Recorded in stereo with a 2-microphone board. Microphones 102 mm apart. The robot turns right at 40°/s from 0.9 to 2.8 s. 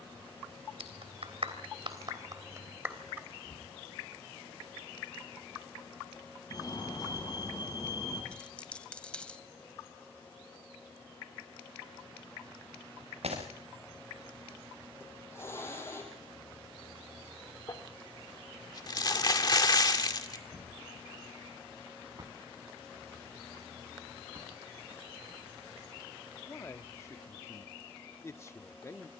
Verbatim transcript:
Why shouldn't we? It's your game.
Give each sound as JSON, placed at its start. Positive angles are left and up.
{"t": 0.8, "sound": "a clap", "side_deg": -75, "distance_m": 3.5}
{"t": 3.3, "sound": "whispering", "side_deg": 65, "distance_m": 6.0}
{"t": 6.5, "sound": "a fire alarm", "side_deg": 40, "distance_m": 10.0}
{"t": 8.3, "sound": "a dropped coin", "side_deg": 10, "distance_m": 1.5}
{"t": 13.2, "sound": "breaking glass", "side_deg": -80, "distance_m": 6.5}
{"t": 15.0, "sound": "a hiss", "side_deg": 25, "distance_m": 8.0}
{"t": 17.7, "sound": "crumpling", "side_deg": 40, "distance_m": 2.0}
{"t": 20.5, "sound": "knocking", "side_deg": -30, "distance_m": 6.0}
{"t": 22.2, "sound": "a drawer", "side_deg": -40, "distance_m": 2.0}
{"t": 26.5, "sound": "a man speaking", "side_deg": 25, "distance_m": 1.0}